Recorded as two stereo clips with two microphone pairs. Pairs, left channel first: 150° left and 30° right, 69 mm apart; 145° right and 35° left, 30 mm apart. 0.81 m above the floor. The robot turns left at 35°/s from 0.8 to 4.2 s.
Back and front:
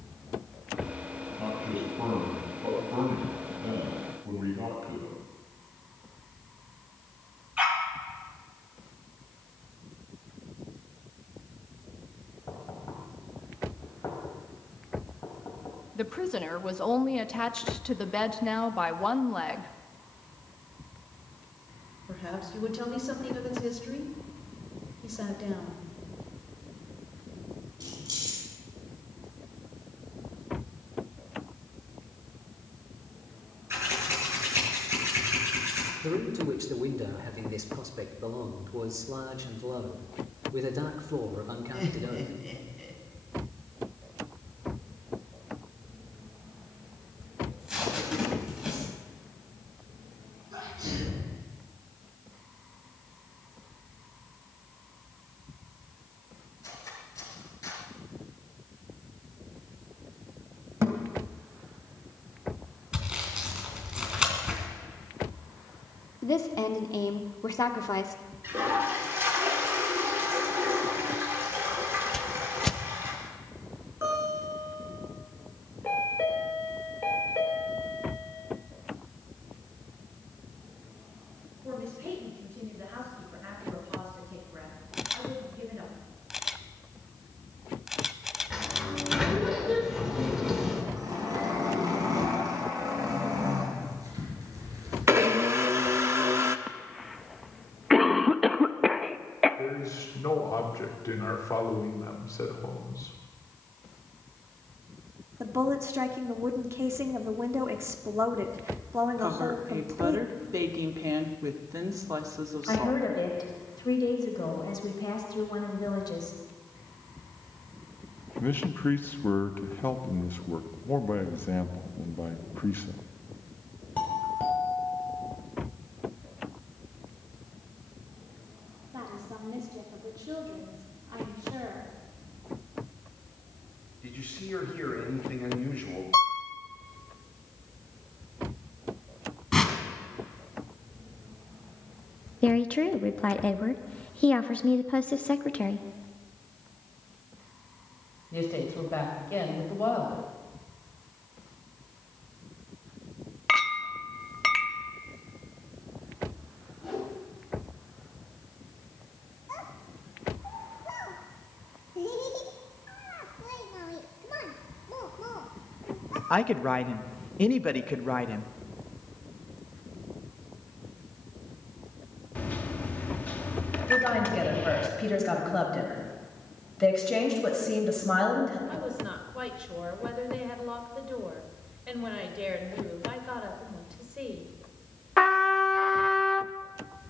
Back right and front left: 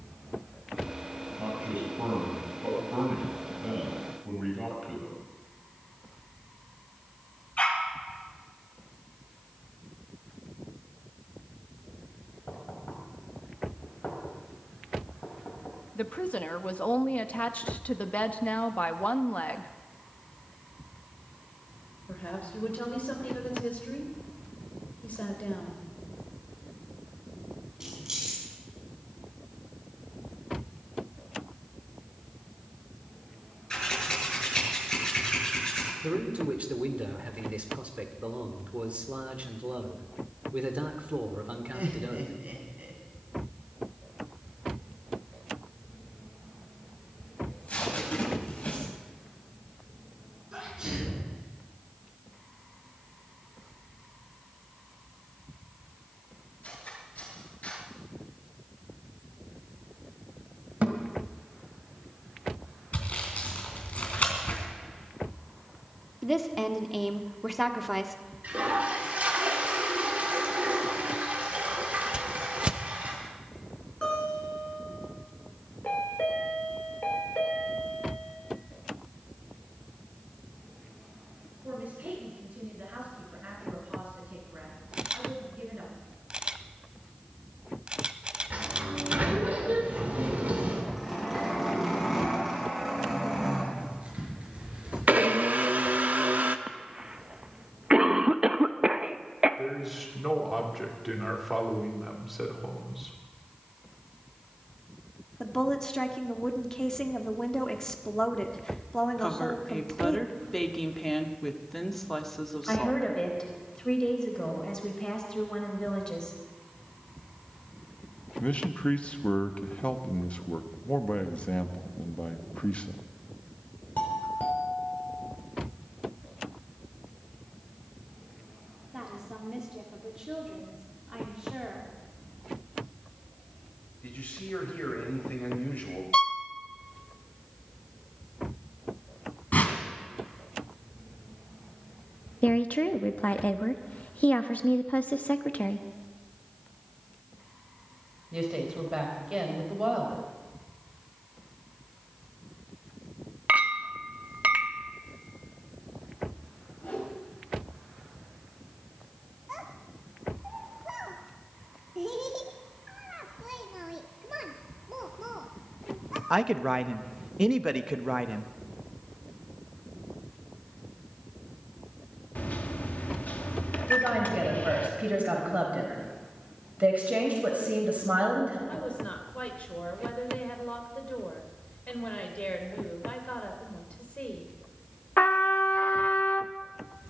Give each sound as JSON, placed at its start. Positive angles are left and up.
{"t": 1.4, "sound": "a man speaking", "azimuth_deg": 45, "distance_m": 5.0}
{"t": 7.6, "sound": "a dog barking", "azimuth_deg": -100, "distance_m": 7.0}
{"t": 12.5, "sound": "knocking", "azimuth_deg": -170, "distance_m": 3.0}
{"t": 15.9, "sound": "a woman speaking", "azimuth_deg": -135, "distance_m": 0.8}
{"t": 22.1, "sound": "a woman speaking", "azimuth_deg": -120, "distance_m": 3.0}
{"t": 27.8, "sound": "keys jangling", "azimuth_deg": -30, "distance_m": 5.0}
{"t": 33.7, "sound": "scissors", "azimuth_deg": -80, "distance_m": 10.0}
{"t": 36.0, "sound": "a man speaking", "azimuth_deg": 0, "distance_m": 2.0}
{"t": 41.7, "sound": "laughter", "azimuth_deg": 55, "distance_m": 5.5}
{"t": 47.4, "sound": "tape being pulled", "azimuth_deg": -110, "distance_m": 6.0}
{"t": 50.5, "sound": "a sneeze", "azimuth_deg": -25, "distance_m": 8.0}
{"t": 56.6, "sound": "cutlery clinking", "azimuth_deg": -170, "distance_m": 7.5}
{"t": 60.8, "sound": "a thud", "azimuth_deg": 10, "distance_m": 2.0}
{"t": 62.9, "sound": "sawing", "azimuth_deg": -110, "distance_m": 3.0}
{"t": 66.2, "sound": "a woman speaking", "azimuth_deg": 125, "distance_m": 1.4}
{"t": 68.4, "sound": "a toilet flushing", "azimuth_deg": 20, "distance_m": 3.0}
{"t": 72.1, "sound": "a whoosh", "azimuth_deg": 70, "distance_m": 0.8}
{"t": 74.0, "sound": "a guitar", "azimuth_deg": -80, "distance_m": 8.0}
{"t": 75.8, "sound": "a chime", "azimuth_deg": -150, "distance_m": 3.5}
{"t": 81.6, "sound": "a woman speaking", "azimuth_deg": 20, "distance_m": 8.5}
{"t": 84.9, "sound": "a camera shutter", "azimuth_deg": 50, "distance_m": 0.7}
{"t": 88.5, "sound": "a sliding door", "azimuth_deg": 50, "distance_m": 3.0}
{"t": 90.9, "sound": "a zipper", "azimuth_deg": -50, "distance_m": 9.0}
{"t": 93.7, "sound": "writing", "azimuth_deg": 0, "distance_m": 6.0}
{"t": 95.1, "sound": "a blender", "azimuth_deg": 20, "distance_m": 0.7}
{"t": 96.7, "sound": "a cough", "azimuth_deg": 60, "distance_m": 0.7}
{"t": 99.6, "sound": "a man speaking", "azimuth_deg": 120, "distance_m": 2.5}
{"t": 105.4, "sound": "a woman speaking", "azimuth_deg": -75, "distance_m": 1.5}
{"t": 109.2, "sound": "a woman speaking", "azimuth_deg": -65, "distance_m": 1.4}
{"t": 112.7, "sound": "a woman speaking", "azimuth_deg": 155, "distance_m": 4.0}
{"t": 118.4, "sound": "a man speaking", "azimuth_deg": -165, "distance_m": 1.0}
{"t": 124.0, "sound": "a doorbell", "azimuth_deg": -145, "distance_m": 4.0}
{"t": 128.9, "sound": "a woman speaking", "azimuth_deg": -25, "distance_m": 2.5}
{"t": 134.0, "sound": "a man speaking", "azimuth_deg": -145, "distance_m": 4.5}
{"t": 136.1, "sound": "a violin", "azimuth_deg": 165, "distance_m": 0.9}
{"t": 139.5, "sound": "a whoosh", "azimuth_deg": -130, "distance_m": 1.6}
{"t": 142.4, "sound": "a woman speaking", "azimuth_deg": -145, "distance_m": 0.9}
{"t": 148.3, "sound": "a woman speaking", "azimuth_deg": 95, "distance_m": 4.0}
{"t": 153.5, "sound": "a clink", "azimuth_deg": 65, "distance_m": 0.8}
{"t": 156.8, "sound": "a whoosh", "azimuth_deg": -120, "distance_m": 5.5}
{"t": 159.5, "sound": "a child speaking", "azimuth_deg": 110, "distance_m": 0.8}
{"t": 166.3, "sound": "a man speaking", "azimuth_deg": 90, "distance_m": 0.8}
{"t": 172.3, "sound": "a microwave", "azimuth_deg": -150, "distance_m": 1.0}
{"t": 173.9, "sound": "a woman speaking", "azimuth_deg": 65, "distance_m": 4.5}
{"t": 178.7, "sound": "a woman speaking", "azimuth_deg": -110, "distance_m": 2.5}
{"t": 185.2, "sound": "a trumpet", "azimuth_deg": -125, "distance_m": 0.6}